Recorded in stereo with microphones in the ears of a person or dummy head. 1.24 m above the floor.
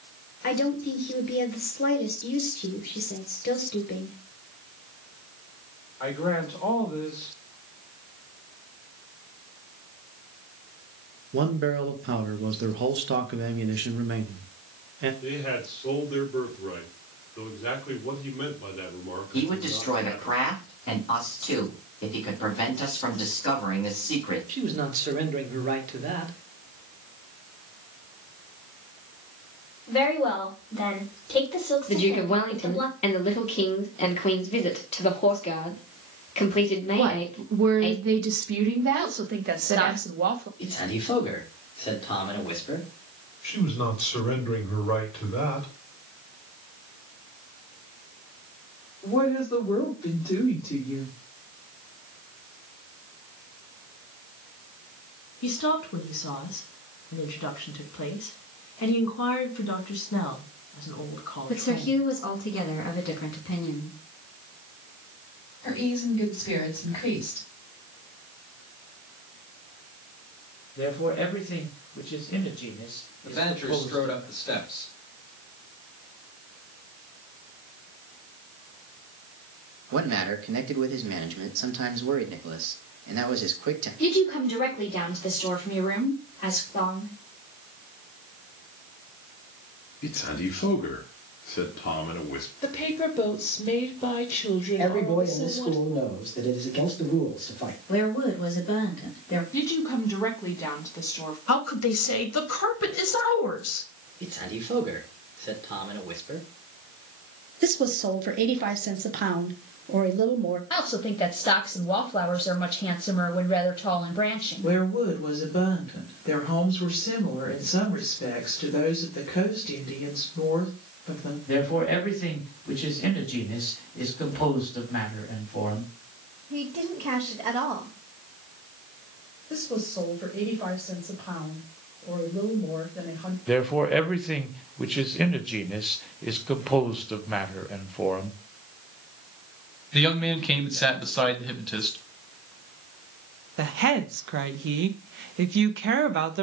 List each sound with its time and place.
0.4 s a woman speaking: 50° left (ahead or behind), 1.1 m
6.0 s a man speaking: 25° left (ahead or behind), 2.5 m
11.3 s a man speaking: 55° right (ahead or behind), 0.6 m
15.2 s a man speaking: 30° left (ahead or behind), 2.5 m
19.3 s a man speaking: 35° left (ahead or behind), 1.9 m
24.5 s a man speaking: 40° right (ahead or behind), 1.3 m
29.9 s a woman speaking: 25° left (ahead or behind), 2.5 m
31.9 s a woman speaking: 35° left (ahead or behind), 1.0 m
37.0 s a woman speaking: 65° right (ahead or behind), 0.6 m
39.0 s a woman speaking: 45° right (ahead or behind), 0.7 m
40.6 s a man speaking: 25° left (ahead or behind), 2.0 m
43.4 s a man speaking: 35° left (ahead or behind), 3 m
49.0 s a woman speaking: 25° left (ahead or behind), 2 m
55.4 s a woman speaking: 65° left (ahead or behind), 1.4 m
61.5 s a woman speaking: 60° left (ahead or behind), 1.9 m
65.6 s a woman speaking: 25° left (ahead or behind), 3 m
70.8 s a man speaking: 55° left (ahead or behind), 2 m
73.2 s a man speaking: 25° left (ahead or behind), 2.5 m
79.9 s a man speaking: 70° right (ahead or behind), 1.0 m
84.0 s a woman speaking: 30° left (ahead or behind), 2.5 m
90.0 s a man speaking: 45° left (ahead or behind), 0.8 m
92.6 s a woman speaking: 15° left (ahead or behind), 0.7 m
94.8 s a man speaking: 35° left (ahead or behind), 2.5 m
97.9 s a woman speaking: 45° left (ahead or behind), 1.5 m
99.5 s a woman speaking: 15° left (ahead or behind), 1.1 m
101.5 s a woman speaking: 75° left (ahead or behind), 0.9 m
104.2 s a man speaking: 25° right (ahead or behind), 1.0 m
107.6 s a woman speaking: 45° right (ahead or behind), 0.7 m
110.7 s a woman speaking: 15° left (ahead or behind), 0.7 m
114.6 s a woman speaking: 45° left (ahead or behind), 1.3 m
121.5 s a man speaking: 40° left (ahead or behind), 3 m
126.5 s a woman speaking: 25° right (ahead or behind), 1.2 m
129.5 s a woman speaking: 5° left (ahead or behind), 1.7 m
133.5 s a man speaking: centre (ahead or behind), 0.7 m
139.9 s a man speaking: centre (ahead or behind), 0.9 m
143.6 s a woman speaking: 55° right (ahead or behind), 0.5 m